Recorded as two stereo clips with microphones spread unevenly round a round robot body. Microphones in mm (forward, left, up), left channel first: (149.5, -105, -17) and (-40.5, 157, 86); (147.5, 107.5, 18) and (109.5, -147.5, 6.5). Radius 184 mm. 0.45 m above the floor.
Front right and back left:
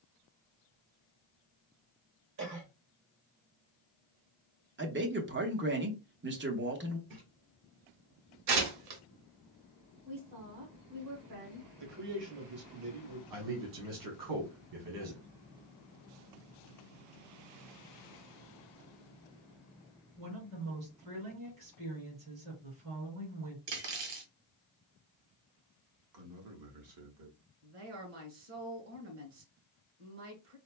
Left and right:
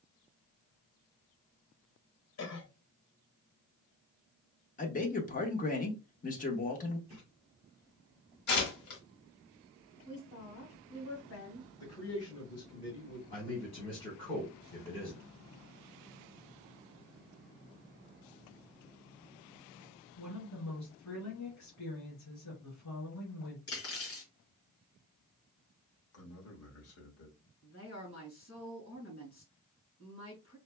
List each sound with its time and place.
2.4 s a cough: 80° left, 1.6 m
4.8 s a man speaking: 65° left, 0.9 m
7.1 s a splash: 105° left, 2 m
8.5 s tearing paper: 110° left, 1.2 m
10.1 s a woman speaking: 105° left, 1.9 m
11.8 s a man speaking: 115° left, 2 m
13.3 s a man speaking: 150° left, 1.1 m
20.2 s a woman speaking: 95° left, 2.5 m
23.7 s cutlery clinking: 135° left, 1.4 m
26.1 s a man speaking: 95° left, 1.3 m
27.6 s a woman speaking: 130° left, 2 m